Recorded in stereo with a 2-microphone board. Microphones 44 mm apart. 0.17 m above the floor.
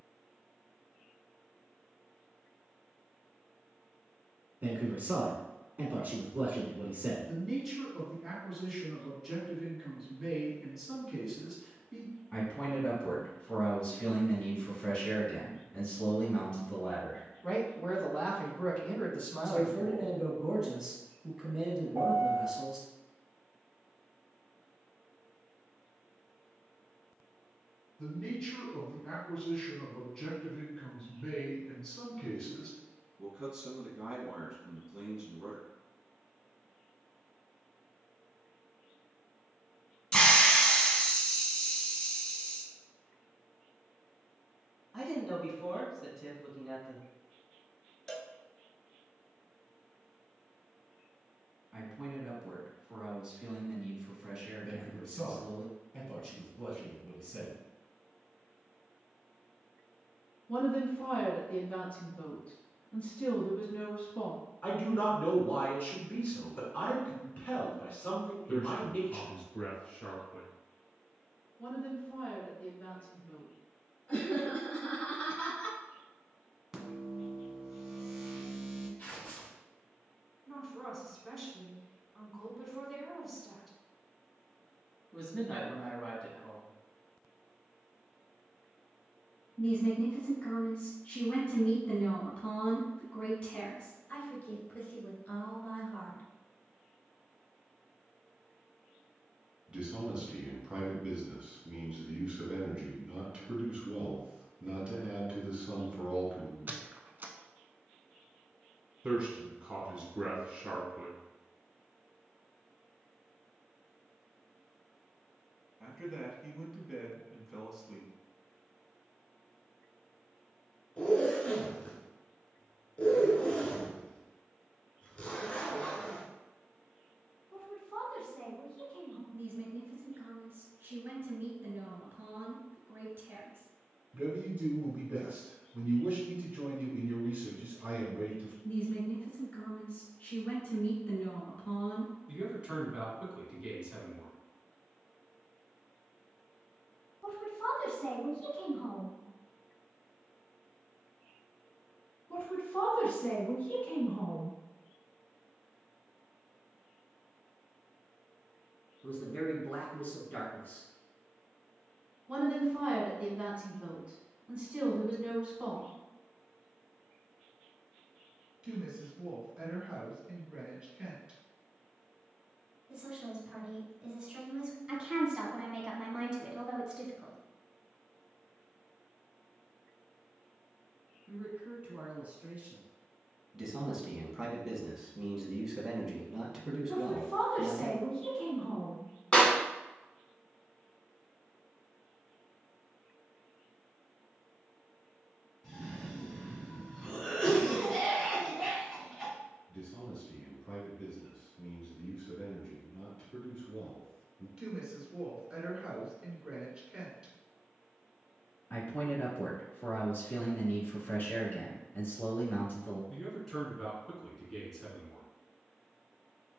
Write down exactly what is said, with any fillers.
Vancouver sighed and thought she was blushing at what he said. The nature of the acquisition of objective incomes may, in some cases, be. I pointed upward, for I was feeling the need for fresh air again, and slowly mounted the ladder. Right where the Laughing Brook entered the Smiling Pool. Sir Ferdinando Gorges, who commanded one of the vessels, the nature of the acquisition of objective incomes may, in some cases, we'll cut some of the guide wires from the planes and rudder. I didn't know before, said Tiff, looking at the... I pointed upward, for I was feeling the need for fresh air again. Vancouver sighed slowly and thought she was blushing at what he said. One of them fired at the advancing boat, and still there was no response. I do not know why it should be so, but I am compelled by something in my nature. Thurston caught his breath sharply. One of them fired at the advancing boat. Not for us especially, Uncle, but for the aerostat. It was midnight when I arrived at home. These magnificent garments, she went to meet the gnome upon the great terrace. I forgive Pussy with all my heart. Dishonesty in private business means the use of energy not to produce wealth, not to add to the sum for all to enjoy. Thurston caught his breath sharply. After that, he went to bed and fell asleep. What would Father say when he came home? These magnificent garments, she went to meet the gnome upon the great terrace. Whatever you do will be best. When you wish me to join you in your researches, I am ready to... These magnificent garments, she went to meet the gnome upon... You ever turned about quickly to gaze heavenward? What would Father say when he came home? What would Father say when he came home? It was the very blackness of darkness. One of them fired at the advancing boat, and still there was no response. To Missus Wolfe at her house in Greenwich, Kent. The socialist party is a strenuous... I can stop when I make up my mind to it, although it's difficult. We recurred to our illustration. Dishonesty in private business means the use of energy not to produce wealth. What would Father say when he came home? Dishonesty in private business means the use of energy not to produce wealth. To Missus Wolfe at her house in Greenwich, Kent. I pointed upward, for I was feeling the need for fresh air again, and slowly mounted the... You ever turned about quickly to gaze heavenward?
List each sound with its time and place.
4.6 s a man speaking: 40° right (ahead or behind), 1.4 m
7.3 s a man speaking: 5° right (ahead or behind), 1.7 m
12.3 s a man speaking: 25° left (ahead or behind), 1.8 m
17.4 s a man speaking: 30° left (ahead or behind), 1.6 m
19.4 s a man speaking: 10° right (ahead or behind), 1.2 m
21.9 s a piano: 80° right, 0.6 m
28.0 s a man speaking: 15° left (ahead or behind), 1.5 m
33.2 s a man speaking: 15° right (ahead or behind), 1.1 m
40.1 s a hiss: 20° left (ahead or behind), 0.7 m
44.9 s a man speaking: centre (ahead or behind), 1.8 m
48.1 s a cowbell: 15° left (ahead or behind), 0.6 m
51.7 s a man speaking: 15° right (ahead or behind), 1.5 m
54.6 s a man speaking: 15° left (ahead or behind), 1.8 m
60.5 s a woman speaking: 35° left (ahead or behind), 1.2 m
64.6 s a man speaking: 45° left (ahead or behind), 1.8 m
68.5 s a man speaking: 40° left (ahead or behind), 2.0 m
71.6 s a woman speaking: 35° left (ahead or behind), 1.7 m
74.1 s laughter: 35° left (ahead or behind), 2.0 m
76.7 s a microwave: 10° right (ahead or behind), 1.6 m
79.0 s tearing paper: 50° left (ahead or behind), 1.9 m
80.5 s a woman speaking: centre (ahead or behind), 1.2 m
85.1 s a man speaking: 20° left (ahead or behind), 1.6 m
89.6 s a woman speaking: 30° left (ahead or behind), 1.1 m
94.1 s a woman speaking: 45° left (ahead or behind), 2.0 m
99.7 s a man speaking: 25° right (ahead or behind), 1.8 m
106.7 s a squeak: 50° right (ahead or behind), 0.5 m
109.0 s a man speaking: 20° right (ahead or behind), 1.1 m
115.8 s a man speaking: centre (ahead or behind), 1.1 m
121.0 s a zipper: 30° left (ahead or behind), 1.2 m
127.5 s a woman speaking: 25° left (ahead or behind), 1.3 m
129.3 s a woman speaking: 55° right (ahead or behind), 1.8 m
134.1 s a man speaking: 40° right (ahead or behind), 1.9 m
138.6 s a woman speaking: 45° left (ahead or behind), 1.9 m
142.3 s a man speaking: 25° right (ahead or behind), 1.6 m
147.2 s a woman speaking: 30° left (ahead or behind), 1.3 m
152.3 s a woman speaking: 40° left (ahead or behind), 1.3 m
159.0 s a man speaking: 45° left (ahead or behind), 1.8 m
162.3 s a woman speaking: 30° right (ahead or behind), 1.3 m
168.6 s a woman speaking: 20° right (ahead or behind), 1.9 m
172.9 s a woman speaking: 20° right (ahead or behind), 1.9 m
174.9 s a woman speaking: 20° right (ahead or behind), 1.0 m
181.3 s a man speaking: 40° right (ahead or behind), 1.3 m
183.5 s a man speaking: 10° right (ahead or behind), 1.1 m
186.9 s a woman speaking: 10° left (ahead or behind), 1.4 m
189.3 s a clap: 25° left (ahead or behind), 1.2 m
195.6 s a cough: 10° left (ahead or behind), 1.6 m
199.7 s a man speaking: 30° left (ahead or behind), 1.5 m
204.6 s a woman speaking: 20° right (ahead or behind), 1.6 m
208.7 s a man speaking: 50° left (ahead or behind), 1.8 m
213.1 s a man speaking: 15° left (ahead or behind), 1.8 m